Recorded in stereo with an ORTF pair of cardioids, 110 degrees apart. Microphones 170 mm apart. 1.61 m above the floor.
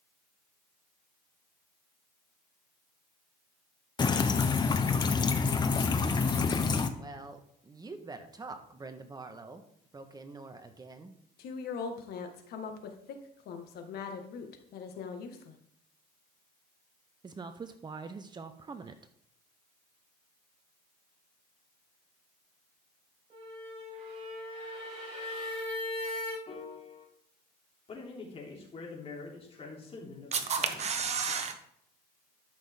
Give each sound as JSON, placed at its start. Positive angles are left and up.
{"t": 4.0, "sound": "dripping", "azimuth_deg": 25, "distance_m": 0.7}
{"t": 7.0, "sound": "a woman speaking", "azimuth_deg": -25, "distance_m": 1.3}
{"t": 11.4, "sound": "a woman speaking", "azimuth_deg": 70, "distance_m": 1.8}
{"t": 17.2, "sound": "a woman speaking", "azimuth_deg": -25, "distance_m": 0.7}
{"t": 23.3, "sound": "a squeak", "azimuth_deg": -35, "distance_m": 5.0}
{"t": 26.5, "sound": "a piano", "azimuth_deg": 40, "distance_m": 3.0}
{"t": 27.9, "sound": "a man speaking", "azimuth_deg": 35, "distance_m": 3.5}
{"t": 30.3, "sound": "a camera shutter", "azimuth_deg": -40, "distance_m": 1.1}